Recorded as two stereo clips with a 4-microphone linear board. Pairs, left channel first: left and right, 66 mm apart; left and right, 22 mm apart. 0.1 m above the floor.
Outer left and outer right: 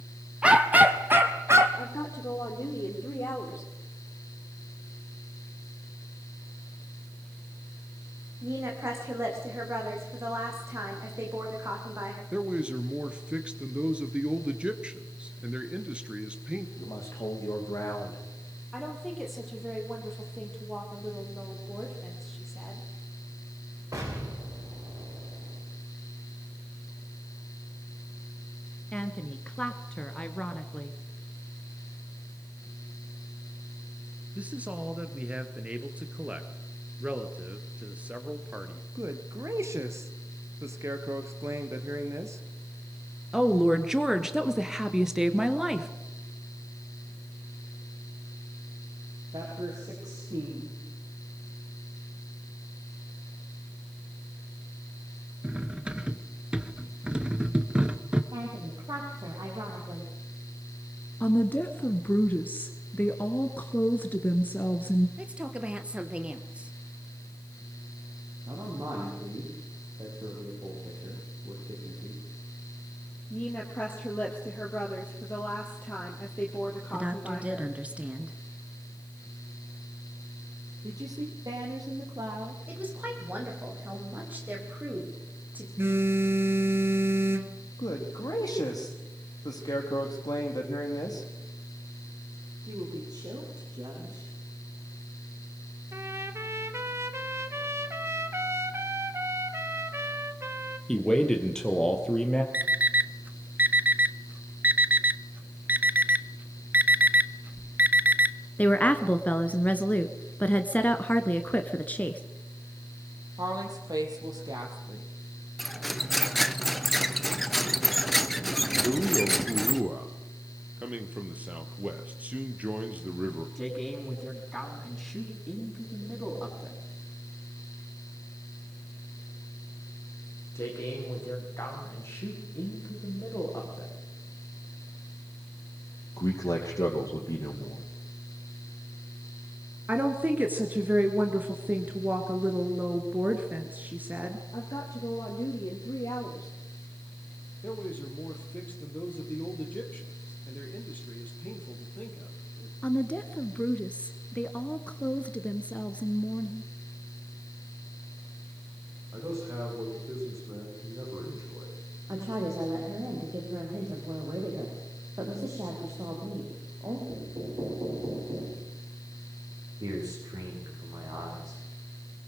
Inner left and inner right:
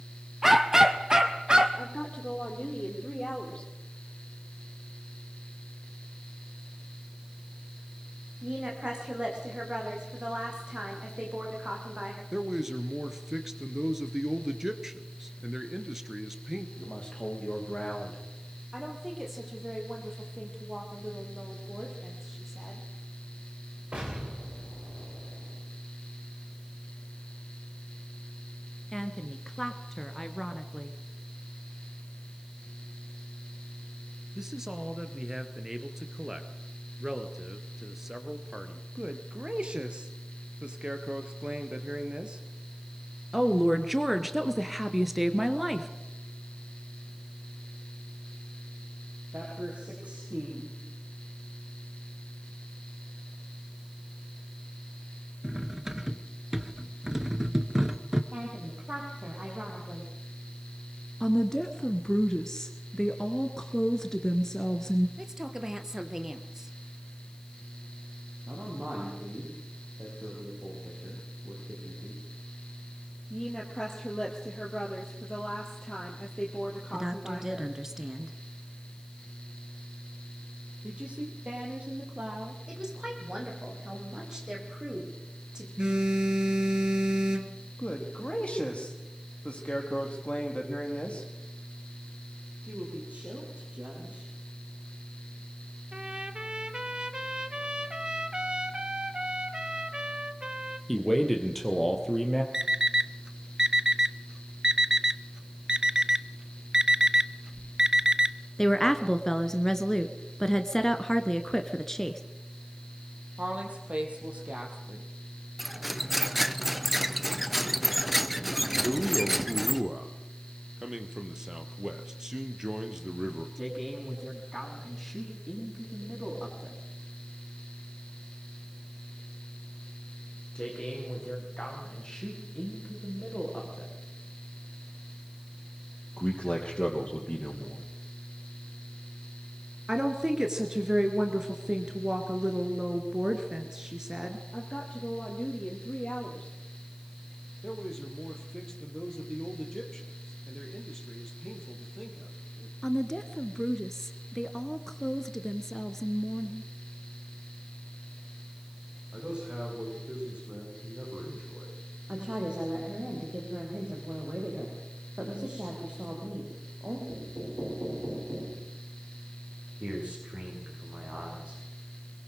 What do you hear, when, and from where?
0.4 s a dog barking: 15° right (ahead or behind), 1.5 m; by 1.7 s 40° right (ahead or behind), 1.7 m
1.8 s a woman speaking: 45° left (ahead or behind), 3.5 m
8.4 s a woman speaking: 45° right (ahead or behind), 6.5 m
12.3 s a man speaking: 15° right (ahead or behind), 1.5 m
16.8 s a man speaking: 45° left (ahead or behind), 6.5 m
18.7 s a woman speaking: centre (ahead or behind), 4 m
23.9 s an explosion: 55° right (ahead or behind), 5.5 m
28.9 s a woman speaking: 15° left (ahead or behind), 1.3 m
34.4 s a man speaking: 20° right (ahead or behind), 1.7 m
39.0 s a man speaking: 45° right (ahead or behind), 1.9 m
43.3 s a woman speaking: 5° right (ahead or behind), 1.4 m
49.3 s a man speaking: 75° right (ahead or behind), 7.5 m
55.4 s cutlery clinking: 15° right (ahead or behind), 1.0 m
58.3 s a woman speaking: 75° right (ahead or behind), 5.5 m
61.2 s a woman speaking: 25° left (ahead or behind), 1.2 m
65.2 s a man speaking: 20° right (ahead or behind), 1.7 m
68.5 s a man speaking: 60° right (ahead or behind), 6.5 m
73.3 s a woman speaking: 25° left (ahead or behind), 3 m
76.9 s a woman speaking: 20° right (ahead or behind), 1.5 m
80.8 s a woman speaking: 65° right (ahead or behind), 4 m
82.7 s a woman speaking: 30° right (ahead or behind), 6 m
85.8 s a phone buzzing: 35° right (ahead or behind), 1.6 m
87.8 s a man speaking: 65° left (ahead or behind), 4 m
92.7 s a woman speaking: 80° right, 6 m
95.9 s a trumpet: 40° right (ahead or behind), 1.2 m
100.9 s a man speaking: 10° left (ahead or behind), 2 m
102.5 s an alarm clock: 30° right (ahead or behind), 0.6 m
108.6 s a woman speaking: 25° left (ahead or behind), 1.2 m
113.4 s a woman speaking: 65° right (ahead or behind), 4 m
115.6 s cutlery clinking: centre (ahead or behind), 0.9 m
118.8 s a man speaking: 25° right (ahead or behind), 2 m
123.5 s a man speaking: 5° left (ahead or behind), 6 m
130.6 s a man speaking: 40° left (ahead or behind), 7 m
136.2 s a man speaking: 55° left (ahead or behind), 3 m
139.9 s a woman speaking: 25° right (ahead or behind), 1.9 m
144.5 s a woman speaking: 55° left (ahead or behind), 3 m
147.6 s a man speaking: 20° left (ahead or behind), 4 m
152.8 s a woman speaking: 20° left (ahead or behind), 1.3 m
159.1 s a man speaking: 50° right (ahead or behind), 8 m
162.1 s a woman speaking: 55° right (ahead or behind), 5.5 m
167.1 s knocking: 60° right (ahead or behind), 8 m
169.8 s a man speaking: 75° right (ahead or behind), 9.5 m